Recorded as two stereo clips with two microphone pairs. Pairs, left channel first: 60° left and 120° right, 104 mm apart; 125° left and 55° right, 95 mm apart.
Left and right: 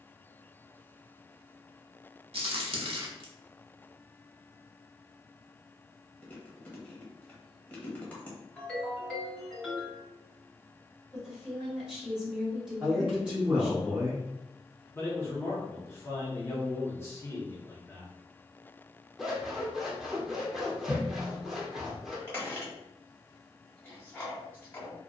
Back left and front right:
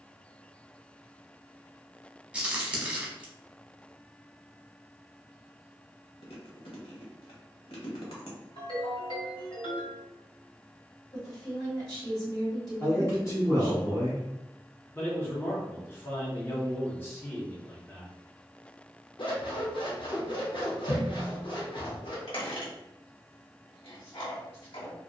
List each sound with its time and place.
2.3 s a crack: 125° right, 0.8 m
6.2 s chewing: 135° left, 0.8 m
8.6 s a ringtone: 145° left, 1.4 m
11.1 s a woman speaking: 160° left, 1.8 m
12.8 s a man speaking: 160° left, 1.1 m
14.9 s a man speaking: 90° left, 1.0 m
19.2 s scissors: 150° left, 0.7 m
22.3 s a squeak: 125° left, 1.4 m